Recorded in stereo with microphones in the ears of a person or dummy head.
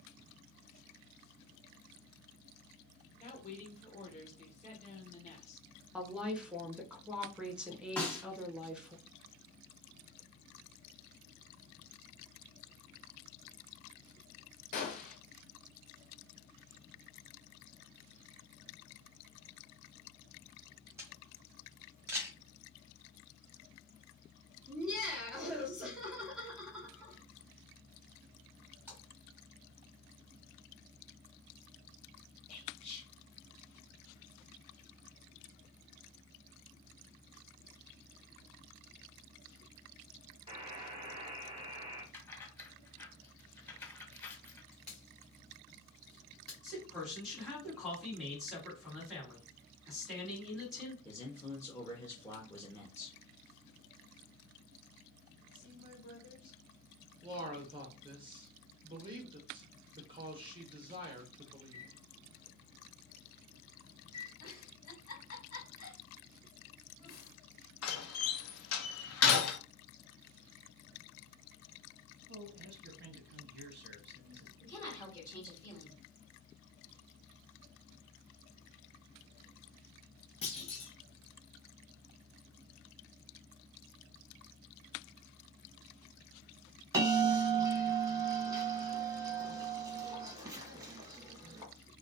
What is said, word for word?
Without waiting for orders, they sat down in the nest. A life form that cooperates and aids other life forms. Sick person should have their coffee made separate from the family. As standing in the tin, his influence over his flock was immense. See, my brothers? Laura thought this, believed it, because she desired to believe it. Oh, ask your friend to come here, sir, said Missus We cannot help your change of feeling.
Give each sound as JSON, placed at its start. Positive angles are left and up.
{"t": 3.1, "sound": "a woman speaking", "side_deg": 35, "distance_m": 0.9}
{"t": 5.9, "sound": "a woman speaking", "side_deg": -5, "distance_m": 0.5}
{"t": 8.0, "sound": "a snare drum", "side_deg": 10, "distance_m": 1.5}
{"t": 14.7, "sound": "a gunshot", "side_deg": 45, "distance_m": 0.5}
{"t": 21.0, "sound": "a camera shutter", "side_deg": -10, "distance_m": 0.6}
{"t": 24.7, "sound": "laughter", "side_deg": -5, "distance_m": 0.9}
{"t": 28.9, "sound": "a splash", "side_deg": -10, "distance_m": 1.2}
{"t": 32.5, "sound": "whispering", "side_deg": 30, "distance_m": 1.2}
{"t": 40.5, "sound": "a buzzer", "side_deg": -30, "distance_m": 0.6}
{"t": 42.1, "sound": "keys jangling", "side_deg": 10, "distance_m": 0.5}
{"t": 44.7, "sound": "a pop", "side_deg": 0, "distance_m": 1.2}
{"t": 46.6, "sound": "a man speaking", "side_deg": 0, "distance_m": 1.4}
{"t": 51.0, "sound": "a man speaking", "side_deg": 15, "distance_m": 0.5}
{"t": 55.5, "sound": "a woman speaking", "side_deg": 60, "distance_m": 1.2}
{"t": 57.2, "sound": "a man speaking", "side_deg": -30, "distance_m": 0.6}
{"t": 61.7, "sound": "a microwave", "side_deg": -15, "distance_m": 1.0}
{"t": 64.4, "sound": "a giggle", "side_deg": 85, "distance_m": 1.5}
{"t": 67.8, "sound": "a door slam", "side_deg": 80, "distance_m": 0.6}
{"t": 72.3, "sound": "a man speaking", "side_deg": -65, "distance_m": 0.6}
{"t": 74.6, "sound": "a woman speaking", "side_deg": 20, "distance_m": 1.3}
{"t": 80.4, "sound": "a clunk", "side_deg": 35, "distance_m": 0.5}
{"t": 86.9, "sound": "a bell", "side_deg": -20, "distance_m": 0.6}